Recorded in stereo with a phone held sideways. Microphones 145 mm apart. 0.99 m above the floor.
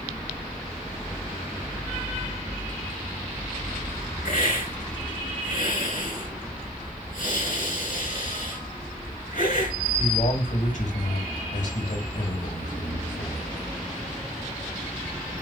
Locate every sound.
4.2 s a hiss: 70° left (ahead or behind), 4.5 m
10.0 s a man speaking: 60° left (ahead or behind), 5 m